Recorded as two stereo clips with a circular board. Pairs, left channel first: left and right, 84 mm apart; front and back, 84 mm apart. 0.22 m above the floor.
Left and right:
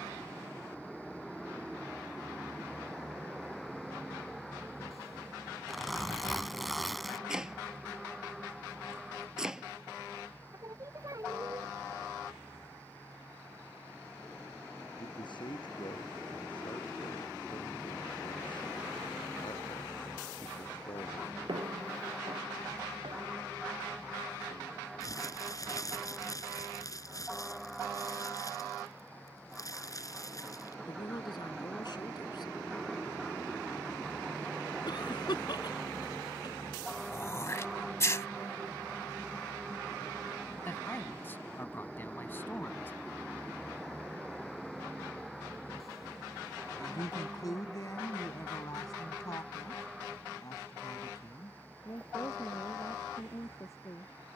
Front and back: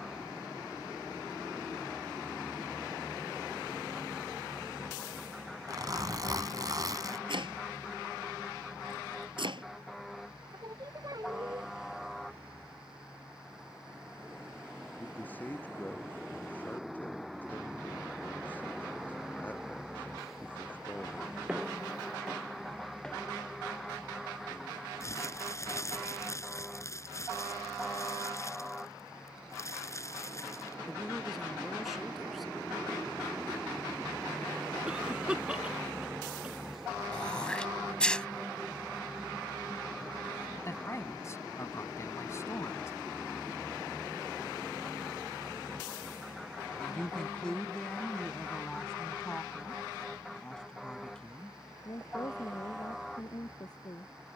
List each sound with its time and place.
5.7 s a zipper: straight behind
7.3 s chopping: 170° right
10.5 s singing: 140° right
15.0 s a man speaking: 70° left
21.5 s footsteps: 100° right; by 26.0 s 75° right
25.0 s crumpling: 50° left
30.9 s a man speaking: 90° left
34.9 s a cough: 105° left
37.1 s throat clearing: 70° left
40.6 s a man speaking: 35° left
46.8 s a woman speaking: 75° left
51.9 s a woman speaking: 35° left